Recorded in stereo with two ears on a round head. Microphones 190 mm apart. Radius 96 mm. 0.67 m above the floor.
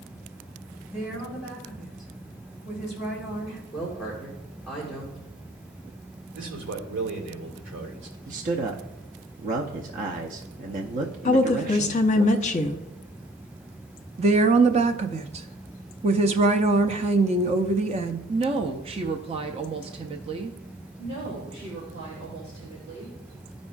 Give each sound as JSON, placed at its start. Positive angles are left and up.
{"t": 0.9, "sound": "a woman speaking", "side_deg": 0, "distance_m": 4.5}
{"t": 3.7, "sound": "a woman speaking", "side_deg": 0, "distance_m": 1.7}
{"t": 6.3, "sound": "a man speaking", "side_deg": -70, "distance_m": 1.8}
{"t": 8.3, "sound": "a man speaking", "side_deg": -40, "distance_m": 0.6}
{"t": 11.2, "sound": "a woman speaking", "side_deg": 35, "distance_m": 0.8}
{"t": 14.2, "sound": "a woman speaking", "side_deg": -30, "distance_m": 0.6}
{"t": 18.3, "sound": "a woman speaking", "side_deg": -30, "distance_m": 0.5}
{"t": 21.0, "sound": "a woman speaking", "side_deg": -35, "distance_m": 3.0}